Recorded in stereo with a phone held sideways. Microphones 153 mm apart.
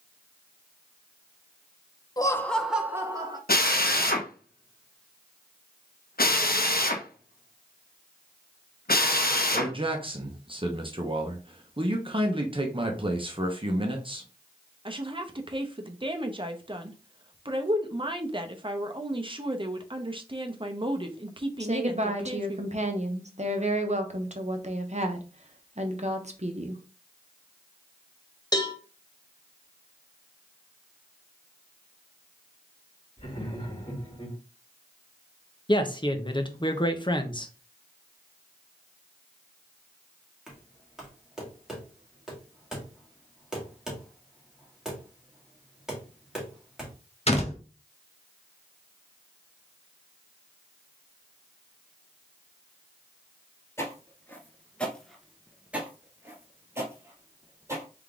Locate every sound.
2.2 s laughter: 25° left (ahead or behind), 0.6 m; by 3.4 s 25° right (ahead or behind), 0.9 m
3.5 s a drill: 75° left (ahead or behind), 0.7 m
9.5 s a man speaking: 35° right (ahead or behind), 0.8 m
14.8 s a woman speaking: 35° right (ahead or behind), 0.8 m
21.6 s a woman speaking: 45° right (ahead or behind), 0.9 m
28.5 s a cowbell: 25° left (ahead or behind), 1.0 m
33.2 s laughter: 35° left (ahead or behind), 2.5 m
35.7 s a man speaking: 30° left (ahead or behind), 0.8 m
40.5 s knocking: 5° right (ahead or behind), 1.8 m
47.3 s a door slam: 40° left (ahead or behind), 1.0 m
53.8 s footsteps: 15° left (ahead or behind), 1.3 m; by 57.9 s 20° right (ahead or behind), 2.5 m